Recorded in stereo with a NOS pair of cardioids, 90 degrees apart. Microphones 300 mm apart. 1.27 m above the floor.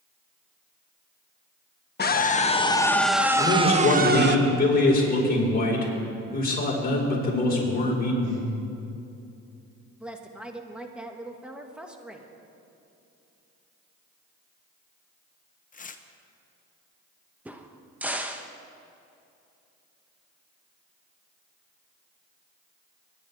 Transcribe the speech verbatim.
There was one lean, bilious-looking white who saw none but the most worm-eaten. Blessed if I didn't like that little feller first rate.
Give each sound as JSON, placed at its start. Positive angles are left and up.
{"t": 2.0, "sound": "a scream", "azimuth_deg": 35, "distance_m": 1.5}
{"t": 3.4, "sound": "a man speaking", "azimuth_deg": 30, "distance_m": 5.0}
{"t": 8.2, "sound": "breathing", "azimuth_deg": -25, "distance_m": 4.0}
{"t": 10.0, "sound": "a woman speaking", "azimuth_deg": -5, "distance_m": 1.8}
{"t": 15.7, "sound": "tearing paper", "azimuth_deg": 25, "distance_m": 0.9}
{"t": 17.4, "sound": "a crack", "azimuth_deg": -5, "distance_m": 1.0}